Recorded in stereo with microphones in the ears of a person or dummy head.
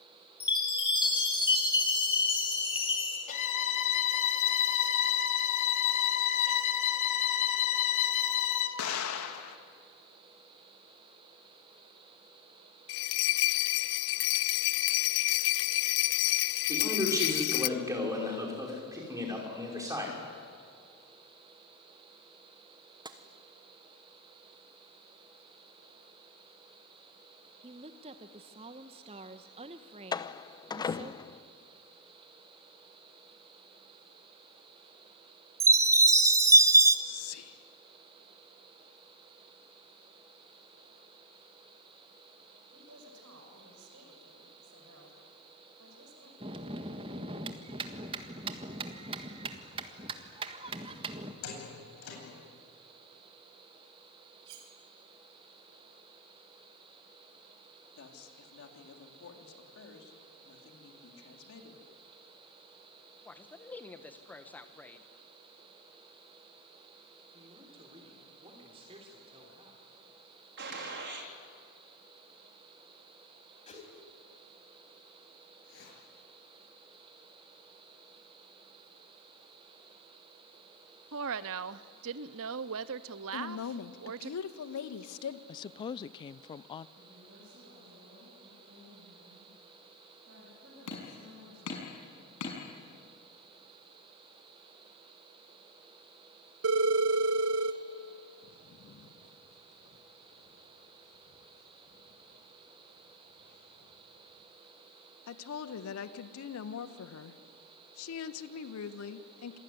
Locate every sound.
0.4 s a chime: 20° left (ahead or behind), 3 m
3.3 s a violin: 45° left (ahead or behind), 2.5 m
8.8 s an explosion: 80° left, 2 m
12.9 s a bell: 65° left (ahead or behind), 0.8 m
16.7 s a man speaking: 20° right (ahead or behind), 5.5 m
23.1 s tapping: 20° right (ahead or behind), 1.3 m
27.6 s a woman speaking: 30° right (ahead or behind), 1.0 m
30.1 s a door slam: 20° left (ahead or behind), 0.7 m
35.6 s a chime: 20° right (ahead or behind), 0.7 m
37.0 s whispering: 75° left (ahead or behind), 0.8 m
42.7 s a woman speaking: 85° right, 7 m
46.4 s a bell: 25° right (ahead or behind), 1.6 m
51.4 s a door slam: 80° left, 8.5 m
54.5 s cutlery clinking: 65° right (ahead or behind), 5 m
58.0 s a woman speaking: 65° left (ahead or behind), 3.5 m
63.2 s a man speaking: 5° left (ahead or behind), 1.4 m
67.3 s a man speaking: 25° right (ahead or behind), 3.5 m
70.6 s a gunshot: 60° right (ahead or behind), 3 m
73.7 s a whoosh: 35° left (ahead or behind), 4 m
75.6 s a whoosh: 65° left (ahead or behind), 6.5 m
81.1 s a woman speaking: 65° right (ahead or behind), 0.6 m
83.3 s a woman speaking: 80° left, 1.4 m
85.5 s a woman speaking: 30° left (ahead or behind), 0.5 m
87.0 s a woman speaking: 65° right (ahead or behind), 8.5 m
90.9 s hammering: 80° left, 7 m
96.6 s a phone ringing: 65° right (ahead or behind), 1.2 m
98.4 s footsteps: 60° left (ahead or behind), 3 m; by 104.6 s 55° left (ahead or behind), 8.5 m
105.3 s a woman speaking: 75° left (ahead or behind), 1.4 m